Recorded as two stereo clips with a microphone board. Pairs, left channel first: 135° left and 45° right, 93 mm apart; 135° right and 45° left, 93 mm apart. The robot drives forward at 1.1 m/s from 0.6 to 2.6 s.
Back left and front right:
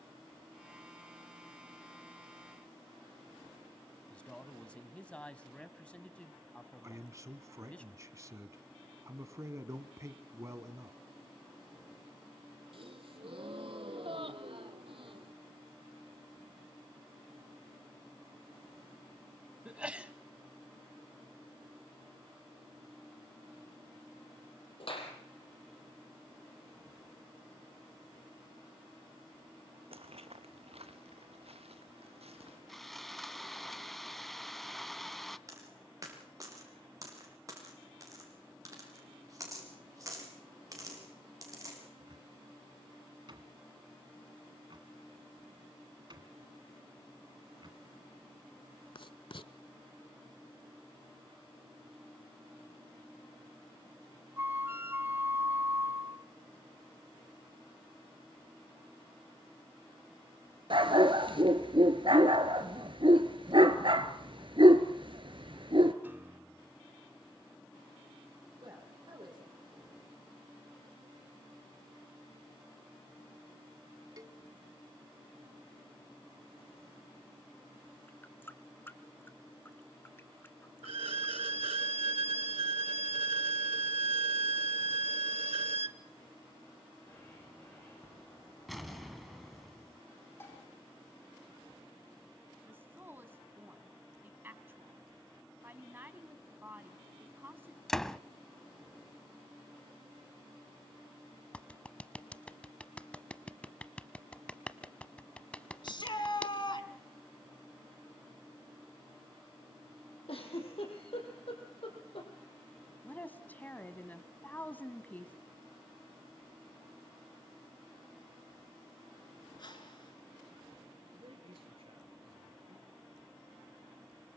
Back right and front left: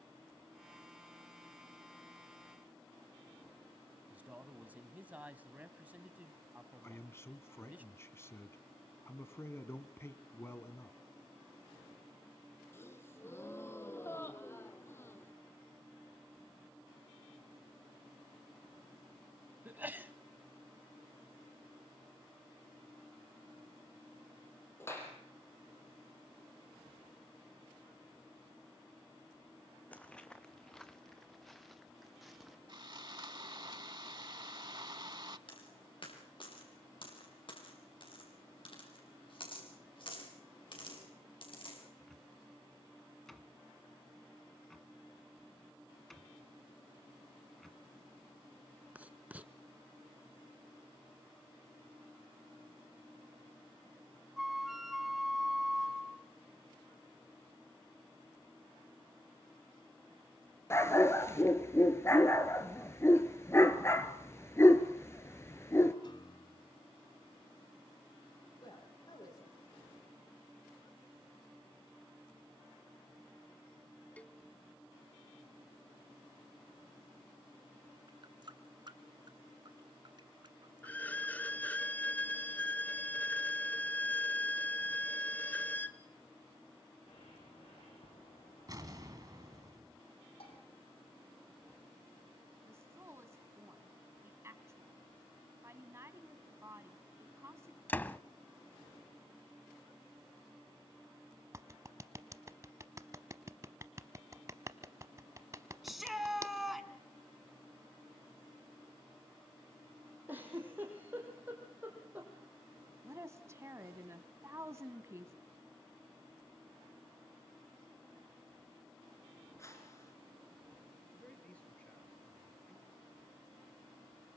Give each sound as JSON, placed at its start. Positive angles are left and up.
{"t": 4.1, "sound": "a man speaking", "azimuth_deg": 85, "distance_m": 1.1}
{"t": 6.8, "sound": "a man speaking", "azimuth_deg": -85, "distance_m": 1.4}
{"t": 12.7, "sound": "a gasp", "azimuth_deg": -70, "distance_m": 1.3}
{"t": 19.6, "sound": "a sneeze", "azimuth_deg": 15, "distance_m": 1.0}
{"t": 24.8, "sound": "a clap", "azimuth_deg": 160, "distance_m": 4.5}
{"t": 29.9, "sound": "footsteps", "azimuth_deg": -60, "distance_m": 0.9}
{"t": 32.7, "sound": "sawing", "azimuth_deg": 50, "distance_m": 0.7}
{"t": 35.5, "sound": "a dropped coin", "azimuth_deg": -100, "distance_m": 7.5}
{"t": 42.0, "sound": "a cupboard door", "azimuth_deg": -50, "distance_m": 1.8}
{"t": 49.0, "sound": "writing", "azimuth_deg": 120, "distance_m": 0.9}
{"t": 54.4, "sound": "a flute", "azimuth_deg": -40, "distance_m": 1.0}
{"t": 60.7, "sound": "a dog barking", "azimuth_deg": -75, "distance_m": 1.3}
{"t": 66.0, "sound": "a piano", "azimuth_deg": -110, "distance_m": 1.3}
{"t": 68.6, "sound": "a woman speaking", "azimuth_deg": -90, "distance_m": 8.0}
{"t": 74.2, "sound": "a cowbell", "azimuth_deg": -65, "distance_m": 1.2}
{"t": 78.1, "sound": "a running tap", "azimuth_deg": 70, "distance_m": 1.3}
{"t": 80.8, "sound": "a violin", "azimuth_deg": -60, "distance_m": 0.6}
{"t": 87.1, "sound": "a bird", "azimuth_deg": -160, "distance_m": 9.0}
{"t": 88.7, "sound": "an explosion", "azimuth_deg": 45, "distance_m": 2.0}
{"t": 90.4, "sound": "dishes clattering", "azimuth_deg": -160, "distance_m": 6.5}
{"t": 92.7, "sound": "a woman speaking", "azimuth_deg": 5, "distance_m": 1.5}
{"t": 97.9, "sound": "a door slam", "azimuth_deg": -150, "distance_m": 0.7}
{"t": 101.5, "sound": "a clap", "azimuth_deg": 70, "distance_m": 0.9}
{"t": 105.8, "sound": "a shout", "azimuth_deg": 135, "distance_m": 2.5}
{"t": 110.3, "sound": "a giggle", "azimuth_deg": 115, "distance_m": 5.0}
{"t": 113.0, "sound": "a woman speaking", "azimuth_deg": 80, "distance_m": 1.4}
{"t": 119.6, "sound": "a whoosh", "azimuth_deg": 165, "distance_m": 3.5}
{"t": 121.1, "sound": "a man speaking", "azimuth_deg": -60, "distance_m": 4.5}